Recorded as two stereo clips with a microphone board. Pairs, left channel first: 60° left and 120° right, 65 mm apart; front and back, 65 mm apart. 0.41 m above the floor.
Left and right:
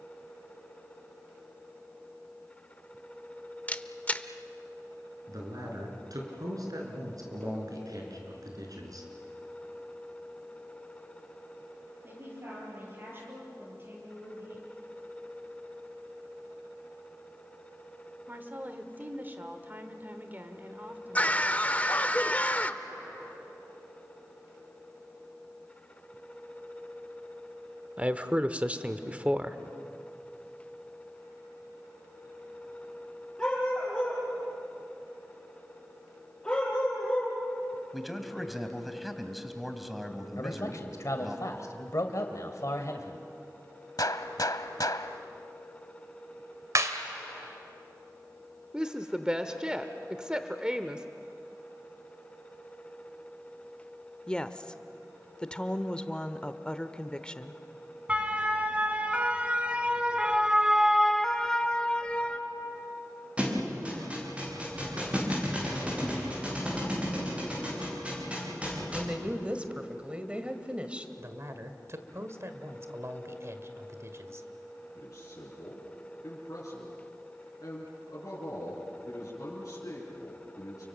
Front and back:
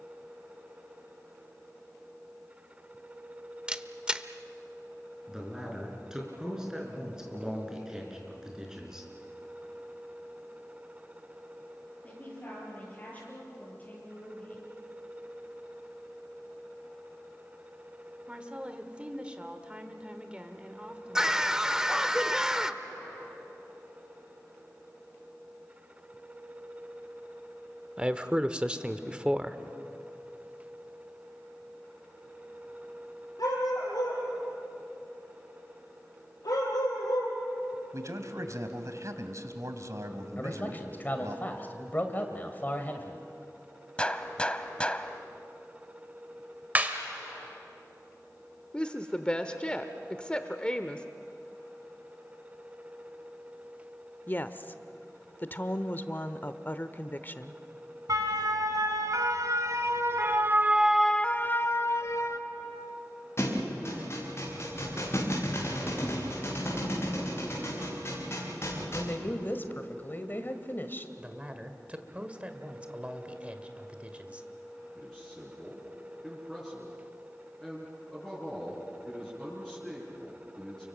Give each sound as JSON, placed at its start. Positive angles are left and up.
{"t": 3.7, "sound": "a camera shutter", "azimuth_deg": 115, "distance_m": 0.6}
{"t": 5.3, "sound": "a man speaking", "azimuth_deg": -100, "distance_m": 5.0}
{"t": 12.0, "sound": "a man speaking", "azimuth_deg": -65, "distance_m": 9.5}
{"t": 18.3, "sound": "a woman speaking", "azimuth_deg": -125, "distance_m": 1.4}
{"t": 21.1, "sound": "a scream", "azimuth_deg": 105, "distance_m": 0.9}
{"t": 28.0, "sound": "a man speaking", "azimuth_deg": -135, "distance_m": 0.8}
{"t": 33.4, "sound": "a dog barking", "azimuth_deg": -20, "distance_m": 7.0}
{"t": 37.9, "sound": "a man speaking", "azimuth_deg": 150, "distance_m": 2.0}
{"t": 40.4, "sound": "a man speaking", "azimuth_deg": 55, "distance_m": 1.8}
{"t": 44.0, "sound": "a gunshot", "azimuth_deg": 70, "distance_m": 1.0}
{"t": 46.8, "sound": "a clap", "azimuth_deg": -125, "distance_m": 1.9}
{"t": 48.7, "sound": "a woman speaking", "azimuth_deg": -55, "distance_m": 0.9}
{"t": 54.3, "sound": "a woman speaking", "azimuth_deg": -5, "distance_m": 0.9}
{"t": 58.1, "sound": "a siren", "azimuth_deg": 175, "distance_m": 2.5}
{"t": 63.4, "sound": "a thud", "azimuth_deg": -50, "distance_m": 8.5}
{"t": 68.9, "sound": "a woman speaking", "azimuth_deg": -50, "distance_m": 1.6}
{"t": 71.2, "sound": "a man speaking", "azimuth_deg": -120, "distance_m": 1.7}
{"t": 75.0, "sound": "a man speaking", "azimuth_deg": 95, "distance_m": 5.5}